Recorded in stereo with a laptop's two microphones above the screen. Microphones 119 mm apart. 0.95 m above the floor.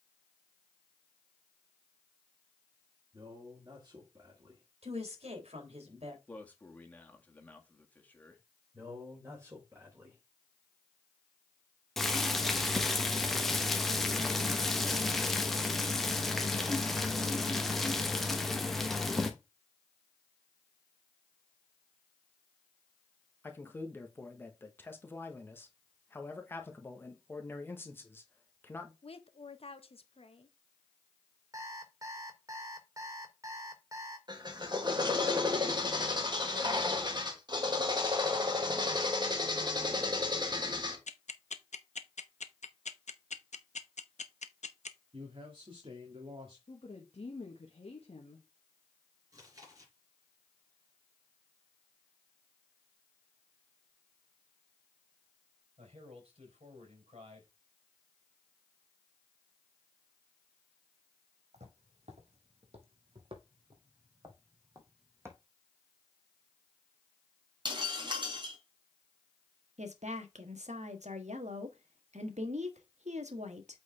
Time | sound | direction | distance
3.1 | a man speaking | 30° right (ahead or behind) | 1.7 m
4.8 | a woman speaking | 60° right (ahead or behind) | 3 m
6.3 | a man speaking | 10° left (ahead or behind) | 1.8 m
8.7 | a man speaking | 25° right (ahead or behind) | 3 m
12.0 | boiling | centre (ahead or behind) | 1.1 m
23.4 | a man speaking | 20° left (ahead or behind) | 1.2 m
29.0 | a woman speaking | 55° left (ahead or behind) | 1.0 m
31.5 | an alarm clock | 30° right (ahead or behind) | 2.0 m
34.3 | a drill | 35° right (ahead or behind) | 1.4 m
41.1 | ticking | 75° left (ahead or behind) | 0.7 m
45.1 | a man speaking | 45° right (ahead or behind) | 1.9 m
46.7 | a woman speaking | 55° left (ahead or behind) | 1.3 m
49.3 | chewing | 30° right (ahead or behind) | 4 m
55.8 | a man speaking | 60° right (ahead or behind) | 4 m
61.5 | footsteps | 70° right (ahead or behind) | 3 m
67.7 | breaking glass | 40° right (ahead or behind) | 2.5 m
69.8 | a woman speaking | 70° right (ahead or behind) | 1.2 m